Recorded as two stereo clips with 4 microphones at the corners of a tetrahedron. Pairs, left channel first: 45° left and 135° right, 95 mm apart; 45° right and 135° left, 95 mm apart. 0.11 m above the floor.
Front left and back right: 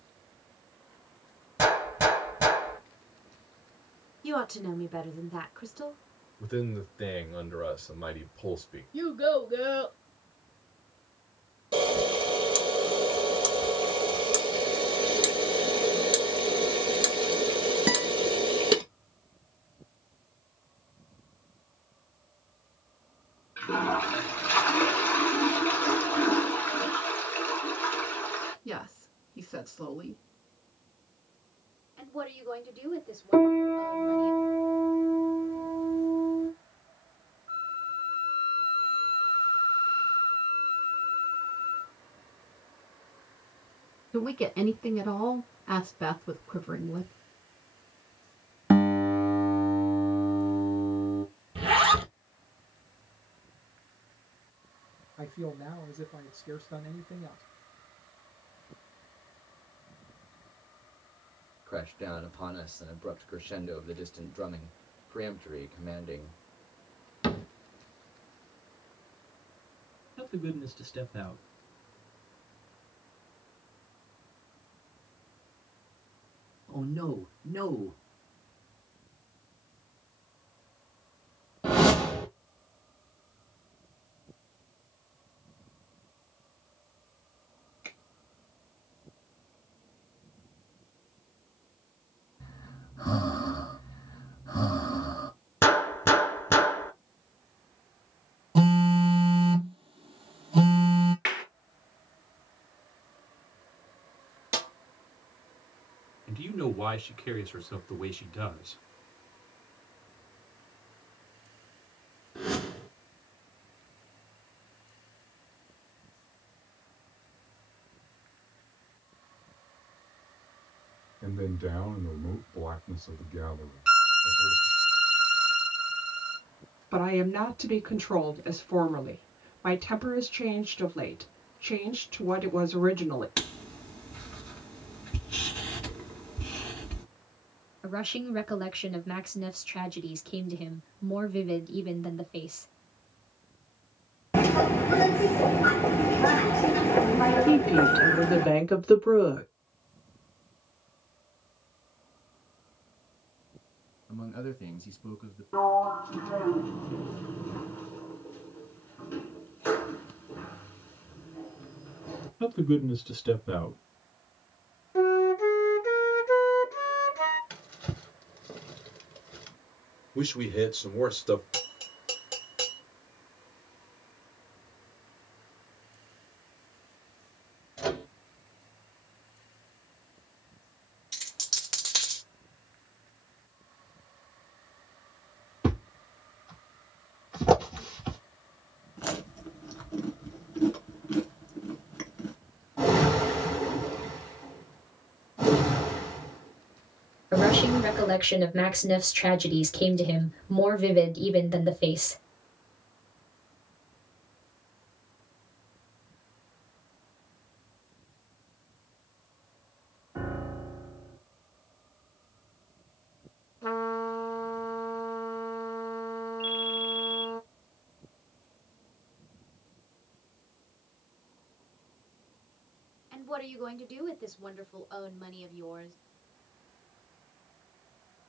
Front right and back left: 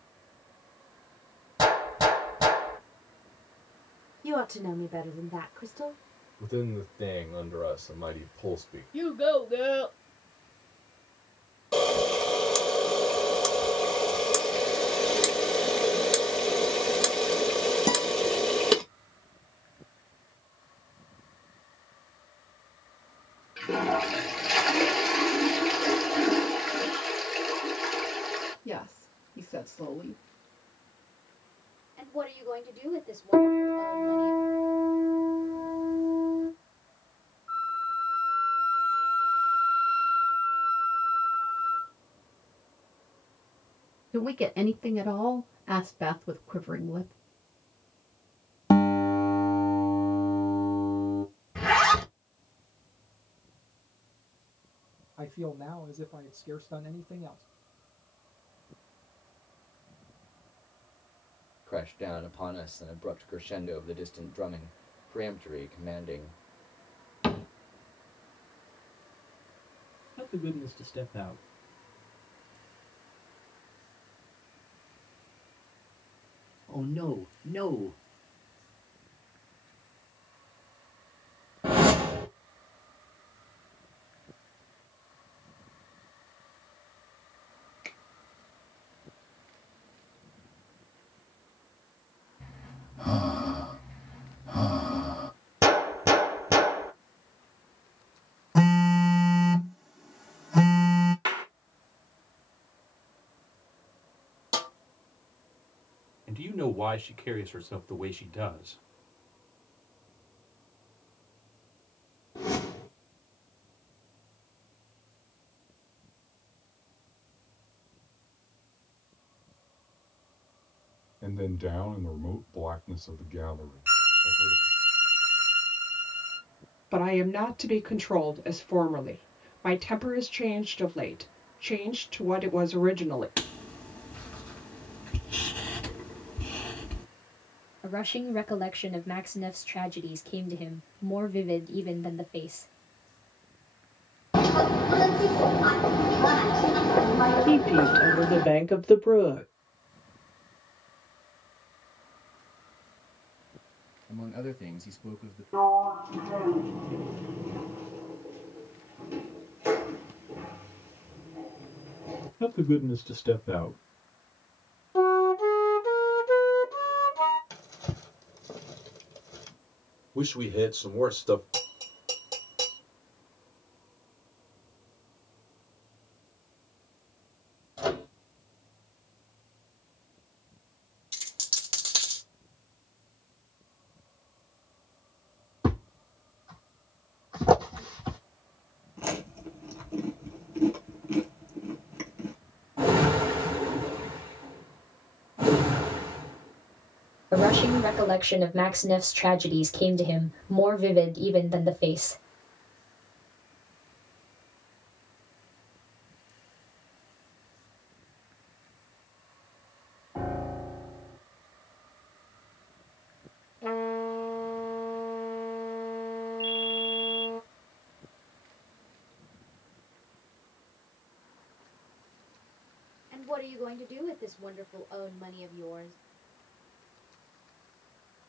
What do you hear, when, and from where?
1.6 s a gunshot: 160° left, 2 m
4.2 s a woman speaking: 135° left, 1.2 m
6.4 s a man speaking: 120° left, 2.5 m
8.9 s a child speaking: 120° right, 1.3 m
11.7 s a camera shutter: 125° right, 1.1 m
17.9 s a guitar: 65° right, 0.6 m
23.6 s a toilet flushing: 50° left, 0.6 m
28.6 s a woman speaking: 40° right, 1.9 m
32.0 s a woman speaking: 170° left, 1.9 m
33.3 s a piano: 165° left, 1.7 m
37.5 s a flute: 125° right, 0.6 m
44.1 s a woman speaking: 100° left, 1.2 m
48.7 s a guitar: 75° right, 0.7 m
51.5 s a zipper: 125° right, 0.9 m
55.2 s a man speaking: 175° left, 2 m
61.7 s a man speaking: 90° right, 1.5 m
67.2 s a cupboard door: 30° left, 0.8 m
70.2 s a man speaking: 65° right, 1.9 m
76.7 s a man speaking: 110° right, 1.3 m
81.6 s a whoosh: 120° left, 1.4 m
87.8 s a finger snap: 130° right, 1.0 m
92.4 s breathing: 35° left, 0.9 m
95.6 s a gunshot: 95° left, 0.5 m
98.5 s a phone buzzing: 140° right, 0.6 m
101.2 s a clap: 145° left, 1.9 m
104.5 s a snare drum: 165° left, 2.5 m
106.3 s a man speaking: 155° left, 1.7 m
112.3 s a whoosh: 40° right, 0.9 m
121.2 s a man speaking: 135° right, 1.5 m
123.9 s a violin: 155° left, 0.8 m
126.9 s a woman speaking: 145° right, 1.5 m
133.4 s writing: 10° right, 1.7 m
137.8 s a woman speaking: 65° right, 1.2 m
144.3 s a bird: 15° right, 0.6 m
147.5 s a woman speaking: 95° right, 1.5 m
154.1 s a man speaking: 50° left, 1.2 m
155.5 s a sliding door: 95° left, 0.6 m
162.4 s a man speaking: 45° right, 1.7 m
164.9 s a flute: 10° right, 0.5 m
167.5 s a drawer: 20° right, 1.1 m
170.2 s a man speaking: 145° left, 2 m
171.5 s a bell: 150° left, 2.5 m
177.8 s a microwave: 125° left, 1.6 m
181.1 s a dropped coin: 135° left, 1.5 m
185.6 s a thud: 150° left, 1.8 m
189.0 s chewing: 95° left, 1.3 m
192.8 s a whoosh: 125° left, 1.9 m
197.3 s a woman speaking: 155° left, 2.5 m
210.2 s a piano: 170° right, 1.7 m
213.6 s a trumpet: 10° left, 0.9 m
216.4 s a ringtone: 70° right, 1.0 m
223.1 s a woman speaking: 130° left, 1.2 m